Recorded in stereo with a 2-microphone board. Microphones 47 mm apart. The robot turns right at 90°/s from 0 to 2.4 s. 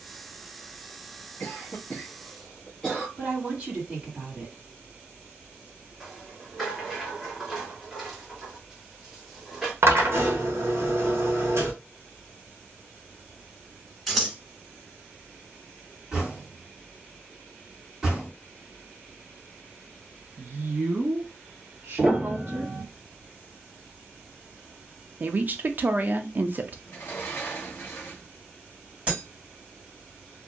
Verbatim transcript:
But I want you to think about it. You? She faltered. They reached Victoria in September.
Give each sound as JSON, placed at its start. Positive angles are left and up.
{"t": 1.4, "sound": "a cough", "side_deg": 60, "distance_m": 0.9}
{"t": 3.2, "sound": "a woman speaking", "side_deg": -20, "distance_m": 2.5}
{"t": 6.0, "sound": "a rattle", "side_deg": 5, "distance_m": 1.6}
{"t": 9.8, "sound": "a drill", "side_deg": -60, "distance_m": 1.1}
{"t": 14.1, "sound": "scissors", "side_deg": 0, "distance_m": 1.1}
{"t": 16.1, "sound": "knocking", "side_deg": -5, "distance_m": 1.6}
{"t": 20.4, "sound": "a woman speaking", "side_deg": -55, "distance_m": 0.9}
{"t": 22.0, "sound": "a piano", "side_deg": -10, "distance_m": 1.6}
{"t": 25.2, "sound": "a woman speaking", "side_deg": -40, "distance_m": 0.5}
{"t": 26.9, "sound": "a sliding door", "side_deg": 55, "distance_m": 1.3}
{"t": 29.1, "sound": "breaking glass", "side_deg": -25, "distance_m": 2.0}